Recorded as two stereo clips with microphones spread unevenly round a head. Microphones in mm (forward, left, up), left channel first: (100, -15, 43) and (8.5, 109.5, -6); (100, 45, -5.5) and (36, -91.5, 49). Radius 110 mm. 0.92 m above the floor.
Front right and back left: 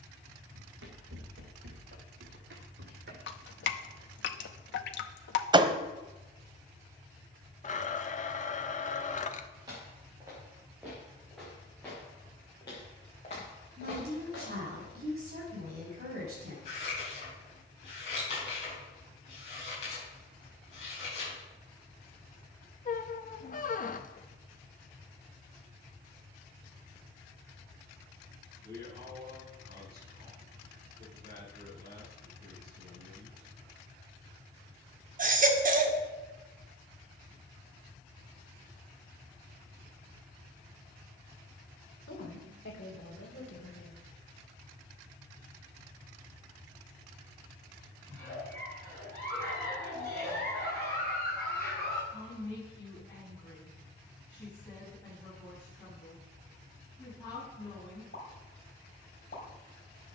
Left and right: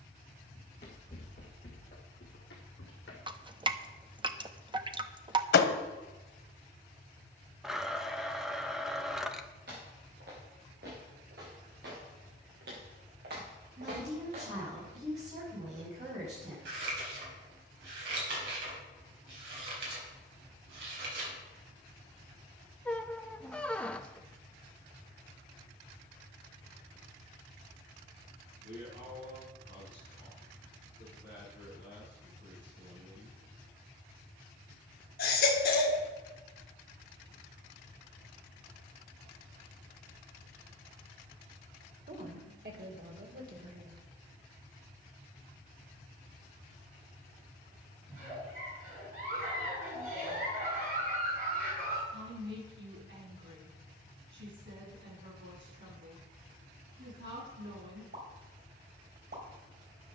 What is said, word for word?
My dear child, you certainly encouraged him. The hour has come, said the Badger at last before its calamity. Oh, echoed Barbara, looking for him. I'll make you angry, she said, and her voice trembled. Without knowing,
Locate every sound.
0.6 s running footsteps: 135° left, 3.5 m; by 3.2 s 105° left, 3 m
3.3 s dripping: 50° right, 0.9 m
5.5 s a thud: 55° left, 1.0 m
7.6 s a blender: 10° right, 1.0 m
9.7 s footsteps: 160° right, 7 m; by 14.5 s 100° right, 5.5 m
13.8 s a woman speaking: 175° right, 5 m
16.6 s scissors: 115° right, 5.5 m
22.9 s a squeak: 15° right, 0.9 m
28.6 s a man speaking: 165° right, 7 m
35.2 s a baby crying: 95° left, 2 m
42.1 s a woman speaking: 90° right, 3 m
48.1 s a giggle: 165° right, 8 m
52.1 s a woman speaking: 130° right, 7 m
58.1 s a pop: 105° right, 3.5 m